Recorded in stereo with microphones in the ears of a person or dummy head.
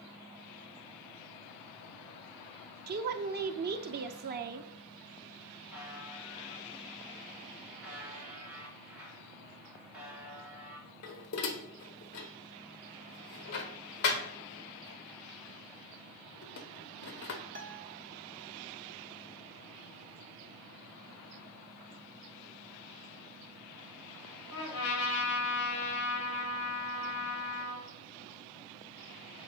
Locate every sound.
2.9 s a woman speaking: 45° right (ahead or behind), 0.6 m
5.7 s a buzzer: centre (ahead or behind), 3 m
11.0 s dishes clattering: 55° left (ahead or behind), 1.2 m
17.6 s a guitar: 35° right (ahead or behind), 0.9 m
24.5 s a trumpet: 60° left (ahead or behind), 2 m